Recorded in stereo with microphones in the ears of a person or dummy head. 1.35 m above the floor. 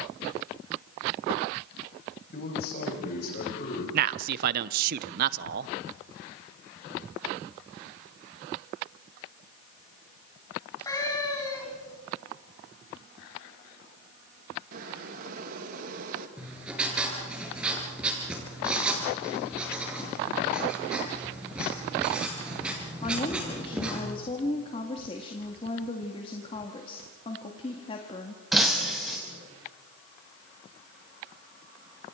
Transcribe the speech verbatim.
Now, see if I don't shoot him, that's all. On one occasion, I was holding a conversation with one of the leaders in Congress, Uncle Pete Hepburn.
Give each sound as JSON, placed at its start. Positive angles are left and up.
{"t": 2.3, "sound": "a man speaking", "side_deg": 55, "distance_m": 8.0}
{"t": 3.9, "sound": "a man speaking", "side_deg": -50, "distance_m": 0.7}
{"t": 10.8, "sound": "a cat meowing", "side_deg": 20, "distance_m": 4.5}
{"t": 14.7, "sound": "boiling", "side_deg": -50, "distance_m": 2.0}
{"t": 16.4, "sound": "writing", "side_deg": -5, "distance_m": 5.0}
{"t": 23.0, "sound": "a woman speaking", "side_deg": 30, "distance_m": 2.0}
{"t": 28.5, "sound": "breaking glass", "side_deg": 0, "distance_m": 6.0}